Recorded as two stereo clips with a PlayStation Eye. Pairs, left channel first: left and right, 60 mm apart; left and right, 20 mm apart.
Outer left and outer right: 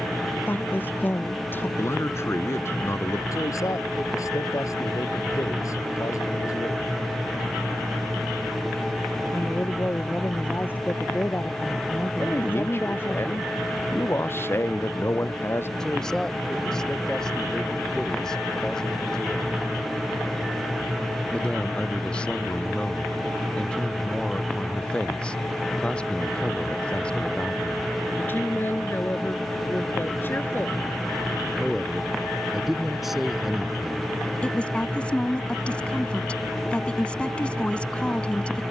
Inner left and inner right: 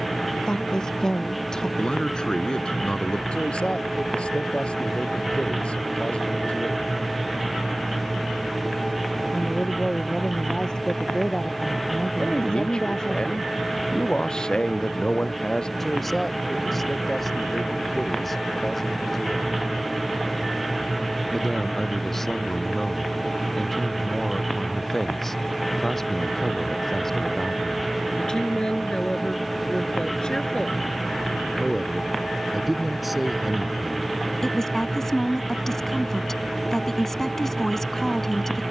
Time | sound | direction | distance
0.5 | a woman speaking | 35° left (ahead or behind) | ?
1.8 | a man speaking | 50° left (ahead or behind) | ?
3.3 | a man speaking | 70° left (ahead or behind) | ?
9.3 | a woman speaking | 35° left (ahead or behind) | ?
12.2 | a man speaking | 45° left (ahead or behind) | ?
15.8 | a man speaking | 10° left (ahead or behind) | ?
21.3 | a man speaking | 20° left (ahead or behind) | ?
28.2 | a woman speaking | 40° left (ahead or behind) | ?
31.6 | a man speaking | 5° right (ahead or behind) | ?
34.4 | a woman speaking | 20° left (ahead or behind) | ?